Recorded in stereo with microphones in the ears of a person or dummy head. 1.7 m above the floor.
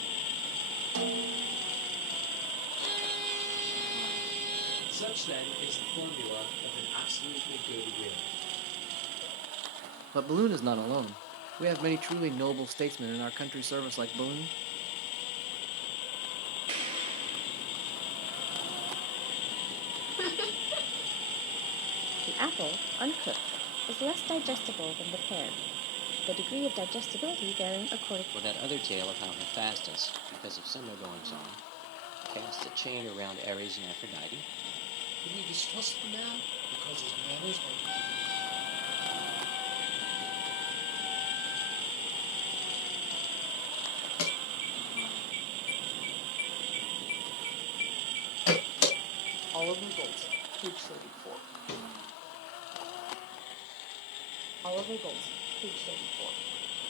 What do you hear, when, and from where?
0.9 s a snare drum: 70° right (ahead or behind), 1.4 m
2.8 s a violin: 65° left (ahead or behind), 4.5 m
4.9 s a man speaking: 65° left (ahead or behind), 6 m
10.1 s a man speaking: 55° right (ahead or behind), 0.5 m
16.7 s an explosion: 30° right (ahead or behind), 0.6 m
20.1 s laughter: 15° left (ahead or behind), 2.5 m
22.3 s a woman speaking: 20° right (ahead or behind), 0.7 m
28.3 s a man speaking: 25° right (ahead or behind), 1.0 m
35.2 s a man speaking: 40° right (ahead or behind), 2 m
37.9 s a trumpet: 65° left (ahead or behind), 3.5 m
44.2 s an alarm: 90° left, 3.5 m
49.5 s a woman speaking: 5° left (ahead or behind), 1.8 m
51.7 s a thud: 65° left (ahead or behind), 7 m
54.6 s a woman speaking: 20° right (ahead or behind), 0.7 m